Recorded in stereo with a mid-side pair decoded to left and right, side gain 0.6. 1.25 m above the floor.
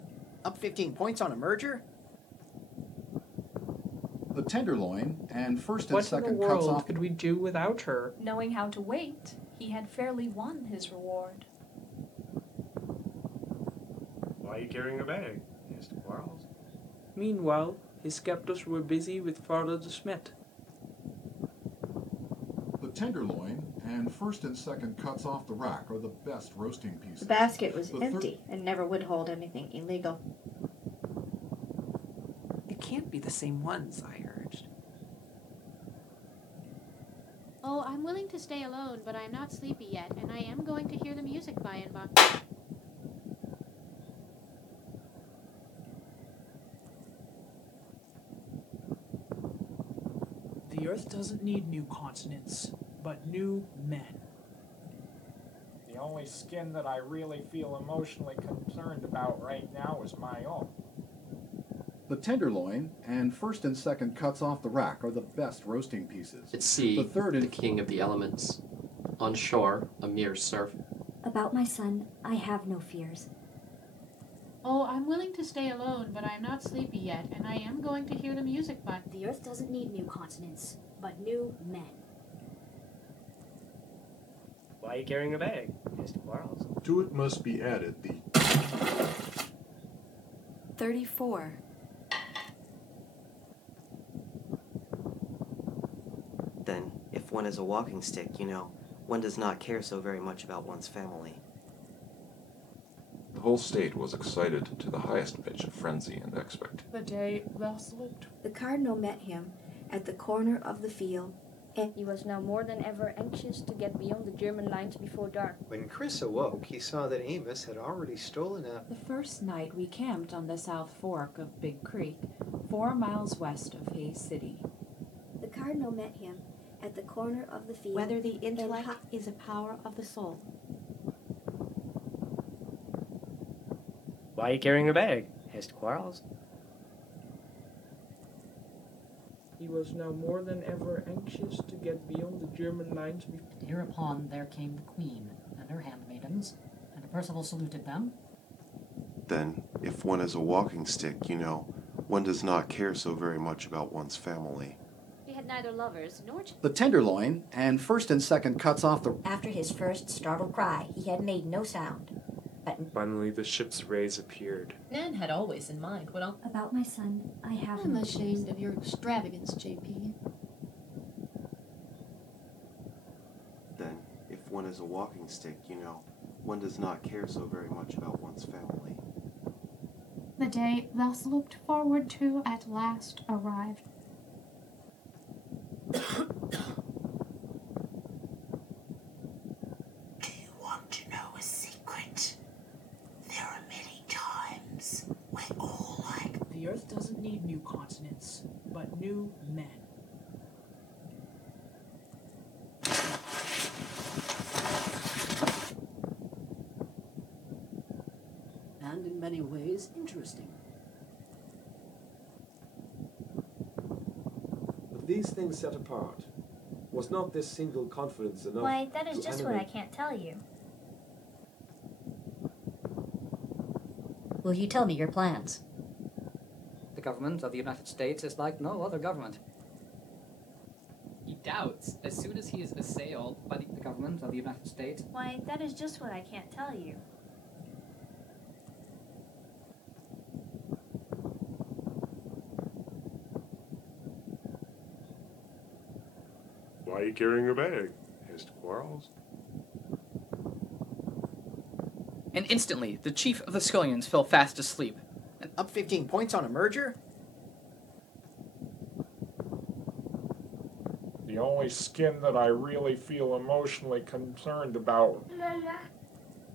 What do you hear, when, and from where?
0.4 s a man speaking: 40° left, 0.6 m
4.3 s a man speaking: 5° left, 1.1 m
5.9 s a woman speaking: 10° right, 0.8 m
8.2 s a woman speaking: 30° left, 0.9 m
14.4 s a man speaking: straight ahead, 1.0 m
17.2 s a woman speaking: 5° left, 0.7 m
22.8 s a man speaking: 5° left, 1.2 m
27.2 s a woman speaking: 35° left, 0.6 m
32.7 s a woman speaking: 55° left, 0.6 m
37.6 s a woman speaking: 10° left, 0.7 m
42.2 s a clap: 70° left, 0.7 m
50.7 s a woman speaking: 30° left, 0.8 m
55.9 s a man speaking: 25° left, 0.9 m
62.1 s a man speaking: 5° left, 0.5 m
66.5 s a man speaking: 65° right, 0.7 m
71.2 s a woman speaking: 30° left, 0.7 m
74.6 s a woman speaking: 15° right, 1.0 m
79.1 s a woman speaking: 5° left, 0.8 m
84.8 s a man speaking: 10° right, 0.8 m
86.8 s a man speaking: 50° left, 0.6 m
88.3 s a splash: 35° right, 0.8 m
90.8 s a woman speaking: 25° left, 0.6 m
92.1 s cutlery clinking: 20° left, 0.9 m
96.7 s a man speaking: 45° left, 0.6 m
103.3 s a man speaking: 40° left, 0.7 m
106.9 s a woman speaking: 10° left, 1.0 m
108.4 s a woman speaking: 25° left, 0.8 m
112.0 s a woman speaking: 65° left, 0.6 m
115.7 s a man speaking: 10° left, 0.9 m
118.9 s a woman speaking: 35° left, 0.6 m
125.4 s a woman speaking: 10° left, 0.7 m
127.9 s a woman speaking: 50° left, 0.6 m
134.4 s a man speaking: 10° left, 0.5 m
139.6 s a woman speaking: straight ahead, 0.9 m
143.5 s a man speaking: 10° left, 1.1 m
149.3 s a man speaking: 20° right, 0.6 m
155.3 s a woman speaking: 55° right, 0.7 m
156.6 s a man speaking: 35° right, 0.5 m
159.2 s a woman speaking: 15° left, 1.0 m
162.9 s a man speaking: 30° right, 0.7 m
164.9 s a woman speaking: 5° left, 1.1 m
166.4 s a woman speaking: 60° right, 1.0 m
167.8 s a woman speaking: 25° left, 0.9 m
173.8 s a man speaking: 25° left, 0.7 m
180.4 s a woman speaking: 10° left, 1.2 m
185.9 s a cough: 55° right, 0.9 m
190.2 s whispering: 70° right, 0.8 m
196.5 s a woman speaking: 20° left, 0.9 m
202.8 s crumpling: 10° left, 0.7 m
208.8 s a man speaking: 30° right, 0.6 m
214.9 s a man speaking: 35° right, 0.7 m
218.6 s a woman speaking: 10° left, 1.1 m
224.4 s a woman speaking: 10° left, 1.0 m
227.0 s a man speaking: straight ahead, 0.8 m
231.3 s a man speaking: 55° right, 1.0 m
233.8 s a man speaking: 50° right, 0.9 m
235.1 s a woman speaking: 5° right, 1.0 m
246.9 s a man speaking: 50° left, 0.6 m
252.3 s a man speaking: 5° left, 0.5 m
255.6 s a man speaking: 40° left, 0.6 m
261.3 s a man speaking: 50° right, 0.8 m
265.3 s a child speaking: 5° right, 0.8 m